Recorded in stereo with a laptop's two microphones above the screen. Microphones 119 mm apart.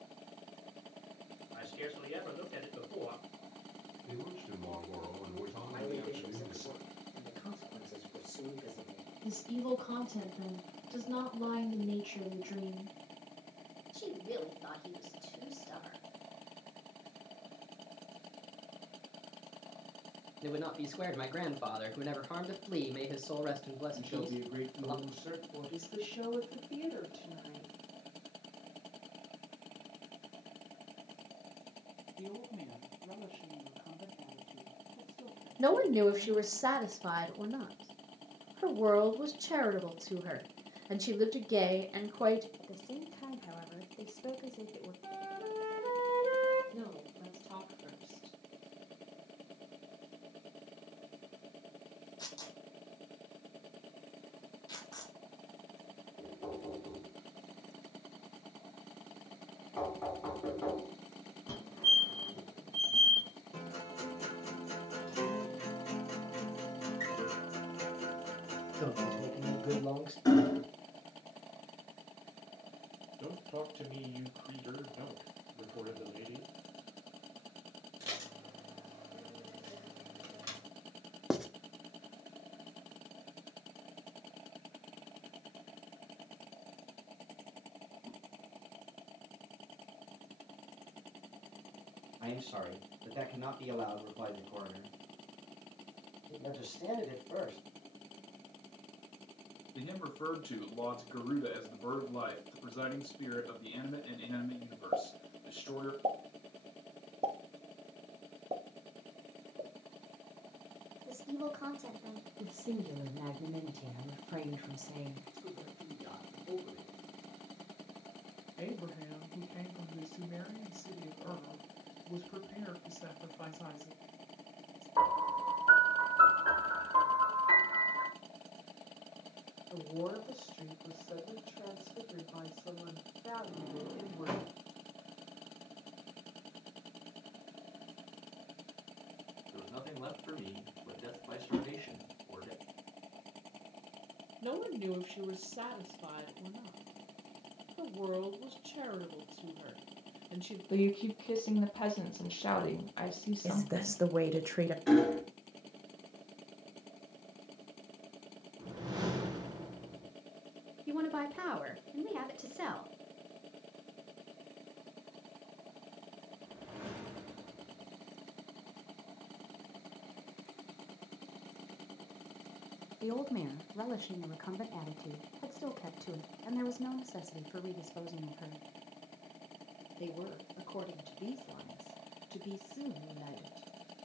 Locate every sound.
1.5 s a man speaking: 70° left (ahead or behind), 2 m
4.1 s a man speaking: 75° right (ahead or behind), 1.1 m
5.7 s a man speaking: 75° left (ahead or behind), 1.9 m
9.2 s a woman speaking: 85° left, 2.5 m
13.9 s a woman speaking: 25° left (ahead or behind), 1.6 m
20.4 s a man speaking: 10° left (ahead or behind), 0.6 m
23.9 s a man speaking: 40° right (ahead or behind), 1.3 m
25.5 s a woman speaking: 70° left (ahead or behind), 2.5 m
32.2 s a woman speaking: 75° left (ahead or behind), 2 m
35.6 s a woman speaking: 30° right (ahead or behind), 0.7 m
42.6 s a woman speaking: 30° left (ahead or behind), 0.5 m
45.0 s a flute: 45° right (ahead or behind), 0.6 m
46.7 s a woman speaking: 20° right (ahead or behind), 0.9 m
52.2 s tearing paper: 35° left (ahead or behind), 0.7 m
56.2 s knocking: 15° left (ahead or behind), 1.8 m
61.5 s a fire alarm: 30° left (ahead or behind), 3 m
63.5 s a guitar: 65° left (ahead or behind), 2 m
68.8 s a man speaking: 10° left (ahead or behind), 1.0 m
70.2 s hammering: 30° left (ahead or behind), 0.5 m
73.2 s a man speaking: 55° right (ahead or behind), 1.3 m
78.0 s dishes clattering: 30° right (ahead or behind), 1.5 m
81.3 s writing: 5° right (ahead or behind), 0.5 m
88.0 s a whoosh: 20° right (ahead or behind), 1.0 m
92.2 s a man speaking: 50° right (ahead or behind), 1.4 m
96.3 s a man speaking: 75° left (ahead or behind), 2.5 m
99.8 s a man speaking: 50° left (ahead or behind), 1.8 m
104.9 s a pop: 60° right (ahead or behind), 0.5 m
111.1 s a woman speaking: 25° right (ahead or behind), 0.6 m
112.4 s a woman speaking: 75° right (ahead or behind), 0.7 m
115.3 s a man speaking: 30° right (ahead or behind), 1.3 m
118.6 s a woman speaking: 25° left (ahead or behind), 1.3 m
125.0 s a piano: 50° right (ahead or behind), 1.2 m
129.7 s a woman speaking: 55° left (ahead or behind), 2 m
133.5 s a sliding door: 5° right (ahead or behind), 0.8 m
139.5 s a man speaking: 30° left (ahead or behind), 2.5 m
141.5 s a whoosh: 60° left (ahead or behind), 1.1 m
144.4 s a woman speaking: 60° right (ahead or behind), 0.6 m
150.7 s a woman speaking: 45° left (ahead or behind), 0.8 m
153.4 s a woman speaking: 25° right (ahead or behind), 0.6 m
154.9 s hammering: 5° left (ahead or behind), 0.6 m
158.6 s a whoosh: 35° right (ahead or behind), 0.7 m
160.9 s a woman speaking: 10° right (ahead or behind), 0.7 m
166.4 s a whoosh: 15° right (ahead or behind), 1.0 m
173.0 s a woman speaking: 25° left (ahead or behind), 0.6 m
180.0 s a woman speaking: 75° left (ahead or behind), 0.5 m